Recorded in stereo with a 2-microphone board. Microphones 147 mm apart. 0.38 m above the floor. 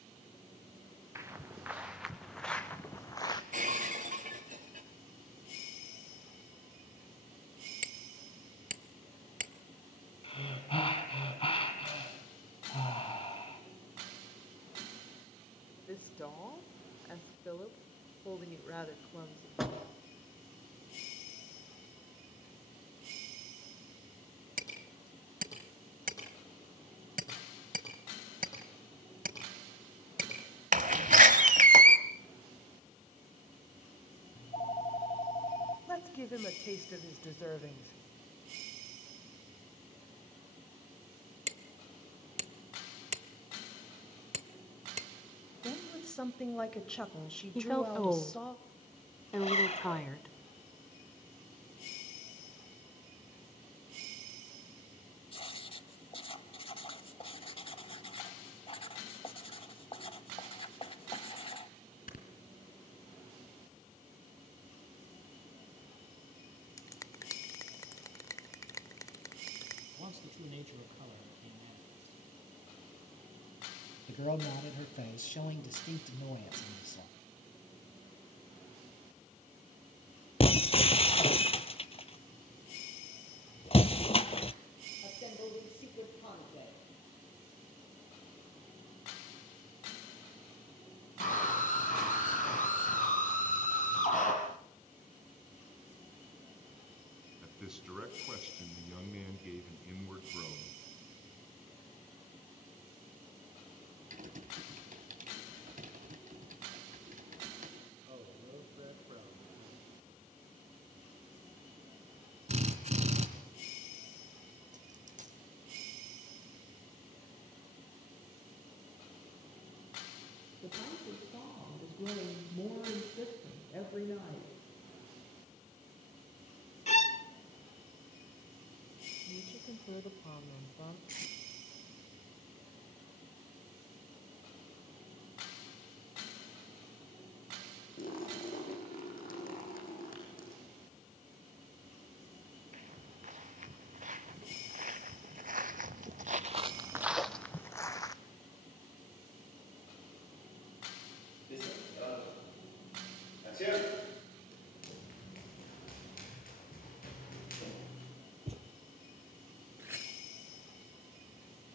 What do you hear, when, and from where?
1.1 s footsteps: 20° right (ahead or behind), 2.5 m; by 3.4 s 30° left (ahead or behind), 1.8 m
3.5 s breaking glass: 65° right (ahead or behind), 4 m
7.8 s hammering: 70° right (ahead or behind), 0.9 m
10.2 s breathing: 40° left (ahead or behind), 3.5 m
15.9 s a woman speaking: 10° left (ahead or behind), 1.4 m
19.6 s a door slam: centre (ahead or behind), 4 m
24.6 s hammering: 80° right, 7 m
30.7 s a door slam: 65° right (ahead or behind), 1.4 m
34.4 s a phone ringing: 55° left (ahead or behind), 1.1 m
35.9 s a woman speaking: 15° left (ahead or behind), 1.7 m
41.5 s hammering: 50° right (ahead or behind), 1.1 m
45.6 s a woman speaking: 5° left (ahead or behind), 2.0 m
47.5 s a woman speaking: 5° left (ahead or behind), 0.9 m
49.3 s a zipper: 50° left (ahead or behind), 2 m
55.3 s writing: 40° left (ahead or behind), 1.0 m
62.1 s snoring: 70° left (ahead or behind), 3.5 m
66.8 s a finger snap: 20° left (ahead or behind), 0.6 m
70.0 s a man speaking: 50° right (ahead or behind), 2.5 m
74.1 s a man speaking: 65° left (ahead or behind), 2 m
80.4 s breaking glass: 40° left (ahead or behind), 1.1 m
85.0 s a man speaking: 40° left (ahead or behind), 7.5 m
91.2 s a scream: 65° left (ahead or behind), 10 m
97.4 s a man speaking: 5° right (ahead or behind), 3 m
104.1 s typing on a keyboard: 65° right (ahead or behind), 2.5 m
108.1 s a man speaking: 40° right (ahead or behind), 4 m
112.5 s a drill: 50° right (ahead or behind), 3 m
114.7 s a dropped coin: 60° right (ahead or behind), 3.5 m
120.6 s a woman speaking: 15° left (ahead or behind), 6 m
126.9 s a violin: 55° left (ahead or behind), 0.9 m
129.3 s a woman speaking: 45° left (ahead or behind), 1.8 m
131.1 s tape being pulled: 75° right (ahead or behind), 1.5 m
138.0 s a splash: 75° left (ahead or behind), 8.5 m
142.7 s footsteps: 55° right (ahead or behind), 3.5 m; by 148.2 s 25° left (ahead or behind), 1.3 m
147.2 s a whoosh: 10° left (ahead or behind), 1.3 m
151.5 s running footsteps: 80° left, 9.5 m
158.5 s a thud: 50° right (ahead or behind), 2 m
159.8 s a clink: 15° right (ahead or behind), 3 m